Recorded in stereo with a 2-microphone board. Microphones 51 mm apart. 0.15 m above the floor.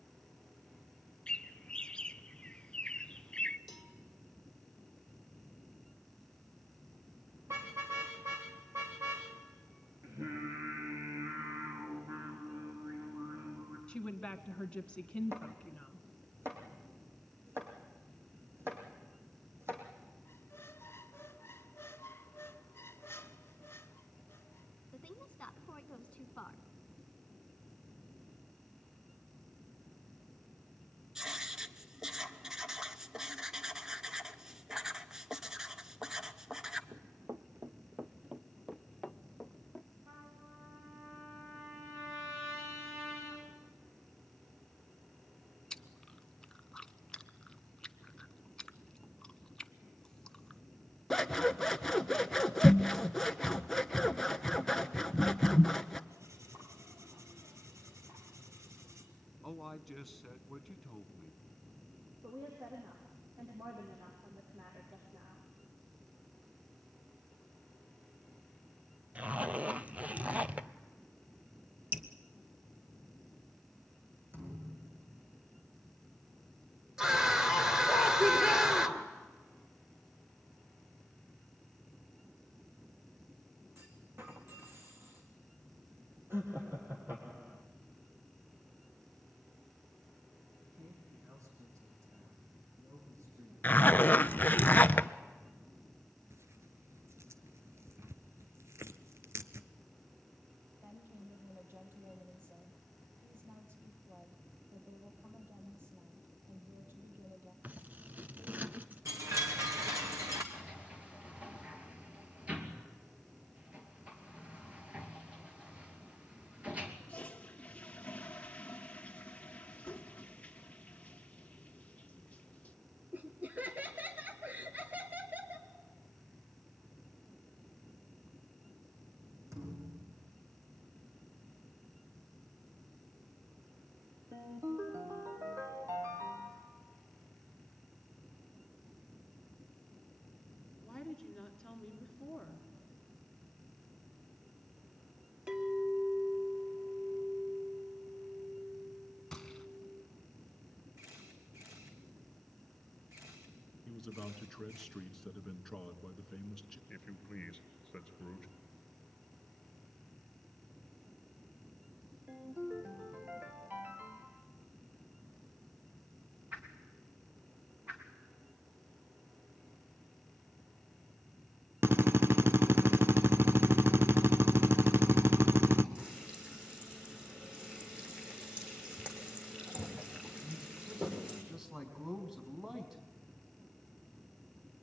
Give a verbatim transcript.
She went back to her gypsy kinfolk, you know. The thing must stop before it goes too far. Oh, I just said what you told me. But we have said enough, and more than enough on this matter just now. Why did you not tell me before? He was about to tread streets that had been trod by the famous ch- If you please, said Scrooge. Like globes of light.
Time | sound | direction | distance
1.3 | a bird | 20° left (ahead or behind) | 0.6 m
3.7 | a cowbell | 5° right (ahead or behind) | 3 m
7.5 | a car horn | 70° right (ahead or behind) | 9.5 m
10.0 | singing | 80° right | 7.5 m
13.9 | a woman speaking | 20° left (ahead or behind) | 1.6 m
15.3 | chopping | 55° right (ahead or behind) | 4 m
20.2 | a squeak | 50° left (ahead or behind) | 1.1 m
24.9 | a woman speaking | 25° left (ahead or behind) | 1.3 m
31.1 | writing | 10° right (ahead or behind) | 1.0 m
36.9 | running footsteps | 75° right (ahead or behind) | 0.9 m
40.1 | a trumpet | 70° right (ahead or behind) | 10 m
45.7 | chewing | 15° left (ahead or behind) | 0.7 m
51.1 | scissors | 5° left (ahead or behind) | 1.0 m
56.1 | cutlery clinking | 65° right (ahead or behind) | 2.5 m
59.4 | a man speaking | centre (ahead or behind) | 1.0 m
62.2 | a woman speaking | 70° right (ahead or behind) | 5.5 m
69.2 | a zipper | 30° right (ahead or behind) | 0.8 m
71.9 | dripping | 30° right (ahead or behind) | 1.4 m
74.3 | a thud | 40° right (ahead or behind) | 4 m
77.0 | a scream | 15° right (ahead or behind) | 2.5 m
83.8 | a clunk | 55° right (ahead or behind) | 3.5 m
86.3 | laughter | 50° right (ahead or behind) | 5 m
90.6 | a man speaking | 75° right (ahead or behind) | 8 m
93.6 | a zipper | 35° left (ahead or behind) | 0.7 m
96.3 | tearing paper | 60° right (ahead or behind) | 1.0 m
100.8 | a woman speaking | 45° right (ahead or behind) | 4.5 m
107.6 | scissors | 35° right (ahead or behind) | 1.0 m
109.0 | a chime | 70° right (ahead or behind) | 3.5 m
110.5 | a sliding door | 25° right (ahead or behind) | 3 m
117.1 | a toilet flushing | 25° left (ahead or behind) | 1.6 m
123.1 | laughter | 30° right (ahead or behind) | 2 m
129.5 | a thud | 75° right (ahead or behind) | 4.5 m
134.3 | a ringtone | 70° right (ahead or behind) | 3 m
140.8 | a woman speaking | 15° left (ahead or behind) | 2.0 m
145.5 | a clink | 20° right (ahead or behind) | 2 m
149.3 | a gunshot | 10° left (ahead or behind) | 1.2 m
151.0 | a camera shutter | 60° right (ahead or behind) | 3.5 m
153.9 | a man speaking | 10° left (ahead or behind) | 1.6 m
156.9 | a man speaking | 15° left (ahead or behind) | 2 m
162.3 | a ringtone | 35° right (ahead or behind) | 2 m
166.5 | a whoosh | 35° right (ahead or behind) | 4.5 m
171.8 | a drill | 50° right (ahead or behind) | 0.9 m
175.9 | frying | 25° right (ahead or behind) | 6 m
180.4 | a man speaking | 10° right (ahead or behind) | 5 m